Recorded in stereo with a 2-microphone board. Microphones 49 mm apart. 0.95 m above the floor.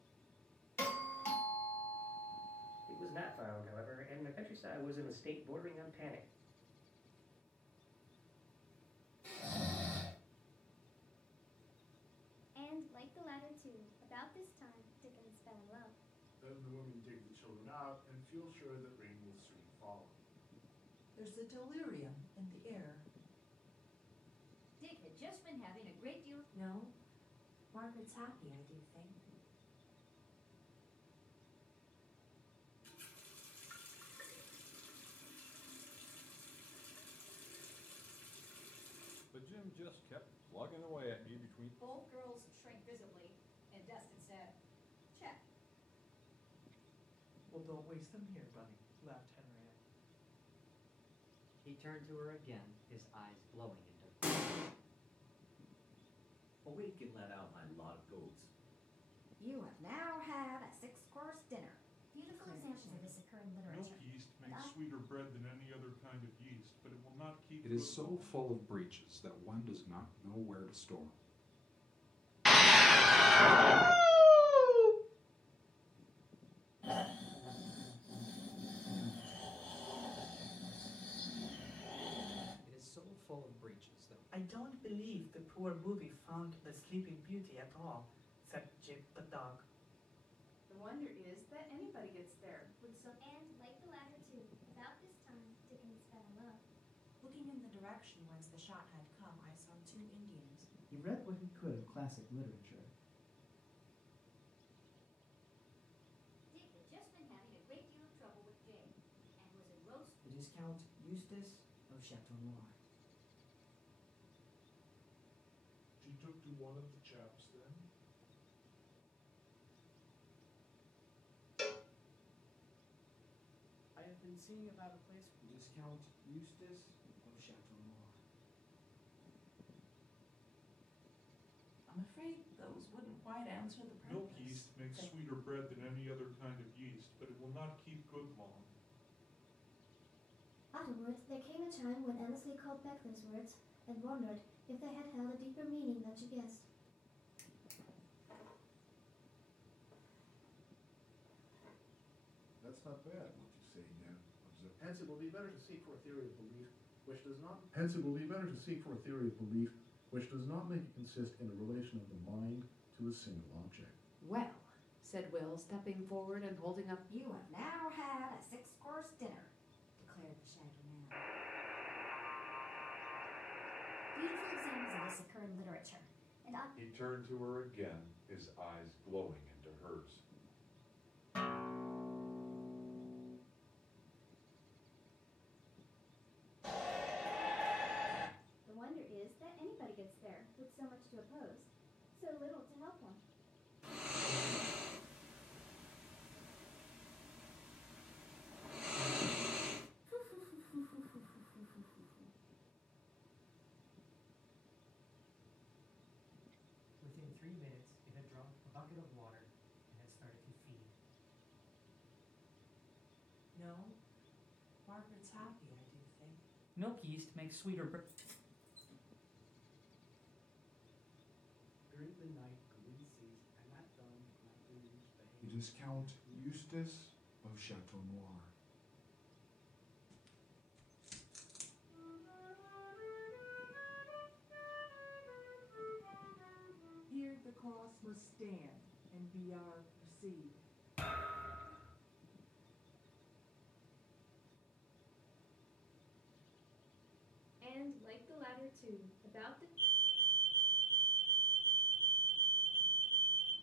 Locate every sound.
0.8 s a doorbell: 50° left (ahead or behind), 1.1 m
2.9 s a man speaking: 35° right (ahead or behind), 1.1 m
9.2 s snoring: 30° left (ahead or behind), 2.5 m
12.6 s a woman speaking: 40° left (ahead or behind), 0.7 m
16.4 s a man speaking: 50° left (ahead or behind), 2.5 m
21.2 s a woman speaking: 75° left (ahead or behind), 1.6 m
24.8 s a woman speaking: 25° left (ahead or behind), 1.4 m
26.5 s a woman speaking: 40° left (ahead or behind), 2.5 m
32.8 s a running tap: 40° left (ahead or behind), 1.0 m
39.3 s a man speaking: 45° left (ahead or behind), 0.5 m
41.8 s a woman speaking: 50° left (ahead or behind), 2 m
47.5 s a woman speaking: 5° right (ahead or behind), 1.1 m
51.6 s a man speaking: 25° left (ahead or behind), 0.8 m
54.2 s a pop: 25° right (ahead or behind), 1.4 m
56.6 s a man speaking: 60° left (ahead or behind), 1.3 m
59.4 s a woman speaking: 40° right (ahead or behind), 0.6 m
62.1 s a woman speaking: 70° right (ahead or behind), 1.1 m
63.7 s a man speaking: 25° left (ahead or behind), 0.7 m
67.6 s a man speaking: 15° right (ahead or behind), 0.6 m
72.5 s a scream: 5° right (ahead or behind), 0.7 m
76.8 s snoring: 30° left (ahead or behind), 0.9 m
82.7 s a man speaking: centre (ahead or behind), 0.6 m
84.3 s a man speaking: 40° left (ahead or behind), 3 m
90.7 s a woman speaking: 15° left (ahead or behind), 2 m
93.2 s a woman speaking: centre (ahead or behind), 2.5 m
97.2 s a woman speaking: 5° right (ahead or behind), 1.4 m
100.9 s a man speaking: 45° left (ahead or behind), 1.8 m
106.5 s a woman speaking: 35° left (ahead or behind), 2 m
110.2 s a man speaking: 50° left (ahead or behind), 1.0 m
116.0 s a man speaking: 35° left (ahead or behind), 1.8 m
121.6 s a cowbell: 5° left (ahead or behind), 0.7 m
124.0 s a man speaking: 70° left (ahead or behind), 0.7 m
125.4 s a man speaking: 75° left (ahead or behind), 1.2 m
131.9 s a woman speaking: 15° left (ahead or behind), 1.7 m
134.0 s a man speaking: 15° left (ahead or behind), 2.5 m
140.7 s a woman speaking: 40° left (ahead or behind), 1.2 m
147.4 s a drawer: 55° left (ahead or behind), 0.8 m
152.6 s a man speaking: 20° right (ahead or behind), 0.9 m
154.8 s a man speaking: 35° left (ahead or behind), 1.9 m
157.7 s a man speaking: 55° right (ahead or behind), 1.1 m
164.2 s a woman speaking: 5° left (ahead or behind), 0.8 m
167.1 s a woman speaking: 60° left (ahead or behind), 1.7 m
171.1 s a buzzer: 5° right (ahead or behind), 0.8 m
174.2 s a woman speaking: 60° right (ahead or behind), 1.0 m
176.8 s a man speaking: 50° left (ahead or behind), 2.5 m
181.3 s a guitar: 25° left (ahead or behind), 1.4 m
186.6 s a shout: 10° left (ahead or behind), 1.8 m
188.7 s a woman speaking: 30° left (ahead or behind), 0.8 m
193.8 s snoring: 15° right (ahead or behind), 1.0 m
200.1 s laughter: 45° left (ahead or behind), 1.0 m
207.0 s a man speaking: 65° right (ahead or behind), 1.0 m
213.5 s a woman speaking: 65° left (ahead or behind), 1.9 m
216.8 s a man speaking: 35° right (ahead or behind), 0.7 m
218.1 s keys jangling: 50° left (ahead or behind), 1.1 m
221.9 s a man speaking: 25° left (ahead or behind), 3 m
225.4 s a man speaking: 40° left (ahead or behind), 1.0 m
230.1 s tearing paper: 5° left (ahead or behind), 0.7 m
231.9 s a flute: 40° left (ahead or behind), 1.3 m
237.1 s a woman speaking: 10° left (ahead or behind), 1.2 m
241.0 s a thud: 35° left (ahead or behind), 1.6 m
247.6 s a woman speaking: 30° right (ahead or behind), 0.8 m
249.8 s a fire alarm: 20° left (ahead or behind), 1.2 m